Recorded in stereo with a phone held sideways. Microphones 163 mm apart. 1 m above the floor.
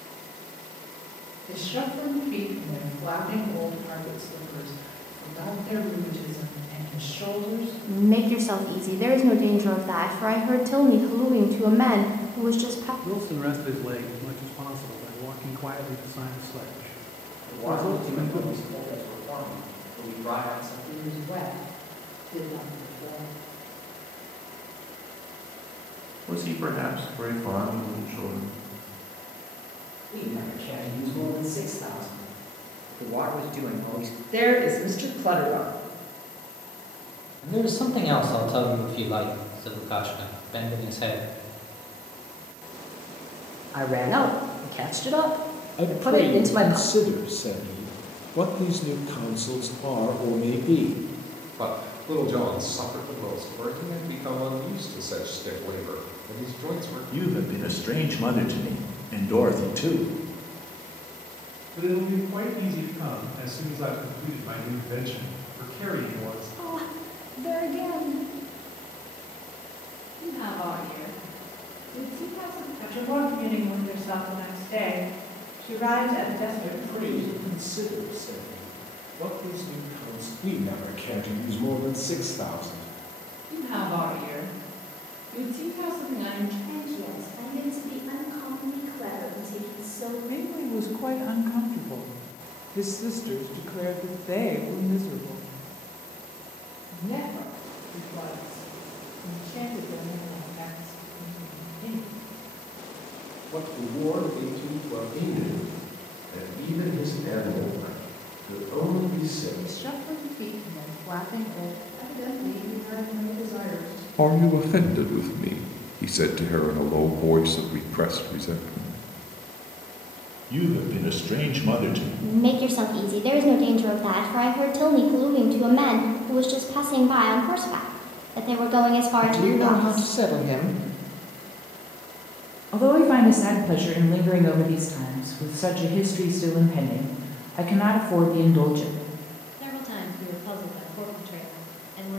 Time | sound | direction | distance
1.5 | a woman speaking | 50° left (ahead or behind) | 2 m
7.9 | a woman speaking | 15° right (ahead or behind) | 0.7 m
13.0 | a man speaking | 15° right (ahead or behind) | 0.6 m
17.4 | a man speaking | 30° left (ahead or behind) | 2 m
20.9 | a woman speaking | 60° left (ahead or behind) | 1.8 m
26.3 | a man speaking | 15° right (ahead or behind) | 1.1 m
30.1 | a man speaking | 35° left (ahead or behind) | 2.5 m
32.9 | a man speaking | 70° right (ahead or behind) | 0.9 m
34.3 | a woman speaking | 55° right (ahead or behind) | 1.1 m
37.4 | a man speaking | 30° left (ahead or behind) | 1.0 m
43.7 | a man speaking | 15° right (ahead or behind) | 0.6 m
45.8 | a man speaking | 40° left (ahead or behind) | 0.6 m
51.6 | a man speaking | 25° right (ahead or behind) | 1.1 m
57.1 | a man speaking | 15° left (ahead or behind) | 0.9 m
61.8 | a man speaking | 25° right (ahead or behind) | 1.5 m
66.6 | a woman speaking | centre (ahead or behind) | 0.7 m
70.2 | a woman speaking | 55° left (ahead or behind) | 1.4 m
72.8 | a woman speaking | 75° left (ahead or behind) | 2.5 m
76.6 | a man speaking | 50° right (ahead or behind) | 1.2 m
80.4 | a man speaking | 40° left (ahead or behind) | 1.0 m
83.5 | a woman speaking | 45° right (ahead or behind) | 1.8 m
86.7 | a woman speaking | 65° right (ahead or behind) | 3 m
90.3 | a woman speaking | 20° left (ahead or behind) | 0.7 m
96.9 | a woman speaking | 35° left (ahead or behind) | 1.1 m
103.5 | a man speaking | 25° left (ahead or behind) | 1.3 m
105.1 | a man speaking | 65° left (ahead or behind) | 1.3 m
109.6 | a woman speaking | 20° left (ahead or behind) | 0.7 m
112.0 | a woman speaking | 20° right (ahead or behind) | 3 m
114.2 | a man speaking | 70° left (ahead or behind) | 0.5 m
120.5 | a man speaking | 50° right (ahead or behind) | 0.8 m
122.2 | a woman speaking | 30° right (ahead or behind) | 0.7 m
129.2 | a man speaking | 35° left (ahead or behind) | 0.7 m
132.7 | a woman speaking | 10° left (ahead or behind) | 0.6 m
139.6 | a woman speaking | 45° left (ahead or behind) | 0.9 m